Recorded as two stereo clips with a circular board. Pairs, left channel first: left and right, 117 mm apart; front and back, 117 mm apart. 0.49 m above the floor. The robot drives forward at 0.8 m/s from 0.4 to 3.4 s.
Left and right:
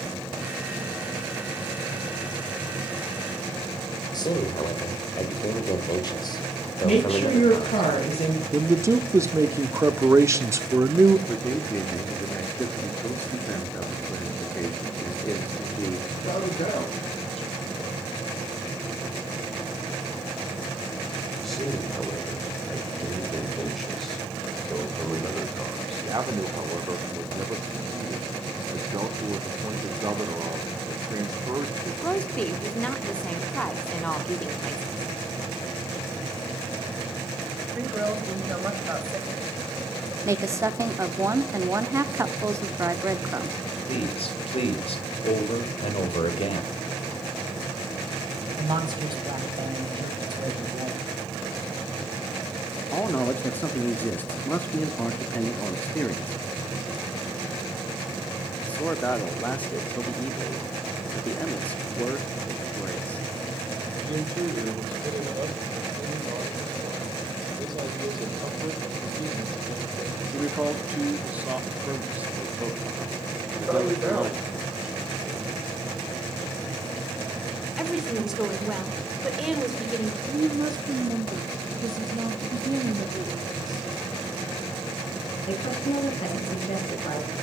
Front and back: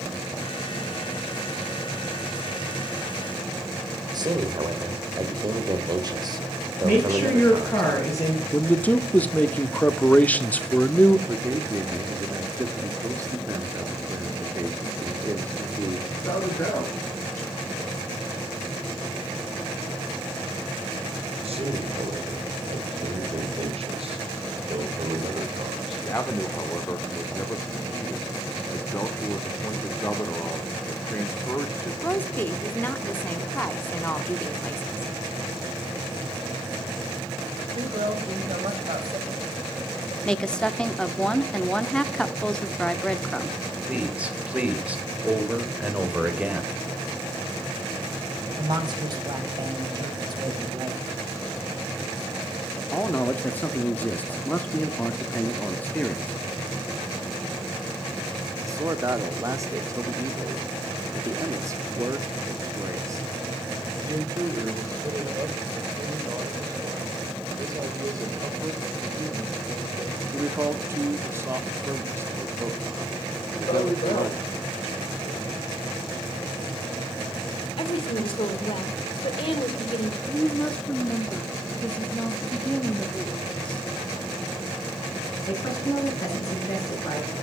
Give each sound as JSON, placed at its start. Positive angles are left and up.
{"t": 4.1, "sound": "a man speaking", "azimuth_deg": 135, "distance_m": 1.8}
{"t": 6.8, "sound": "a woman speaking", "azimuth_deg": 65, "distance_m": 7.0}
{"t": 8.5, "sound": "a man speaking", "azimuth_deg": -60, "distance_m": 0.7}
{"t": 11.3, "sound": "a man speaking", "azimuth_deg": 150, "distance_m": 1.2}
{"t": 16.1, "sound": "a man speaking", "azimuth_deg": 65, "distance_m": 7.0}
{"t": 21.4, "sound": "a man speaking", "azimuth_deg": 175, "distance_m": 2.0}
{"t": 26.0, "sound": "a man speaking", "azimuth_deg": -60, "distance_m": 0.9}
{"t": 32.0, "sound": "a woman speaking", "azimuth_deg": 35, "distance_m": 1.1}
{"t": 37.7, "sound": "a woman speaking", "azimuth_deg": -160, "distance_m": 3.0}
{"t": 40.2, "sound": "a woman speaking", "azimuth_deg": -75, "distance_m": 0.7}
{"t": 43.9, "sound": "a man speaking", "azimuth_deg": 105, "distance_m": 1.6}
{"t": 48.6, "sound": "a man speaking", "azimuth_deg": -135, "distance_m": 3.0}
{"t": 52.9, "sound": "a man speaking", "azimuth_deg": 50, "distance_m": 0.7}
{"t": 58.6, "sound": "a man speaking", "azimuth_deg": 155, "distance_m": 0.9}
{"t": 64.0, "sound": "a man speaking", "azimuth_deg": -130, "distance_m": 2.0}
{"t": 70.3, "sound": "a man speaking", "azimuth_deg": -150, "distance_m": 0.9}
{"t": 73.6, "sound": "a man speaking", "azimuth_deg": -10, "distance_m": 1.9}
{"t": 77.8, "sound": "a woman speaking", "azimuth_deg": -5, "distance_m": 2.0}
{"t": 80.3, "sound": "a woman speaking", "azimuth_deg": -75, "distance_m": 1.1}
{"t": 85.5, "sound": "a woman speaking", "azimuth_deg": 55, "distance_m": 6.0}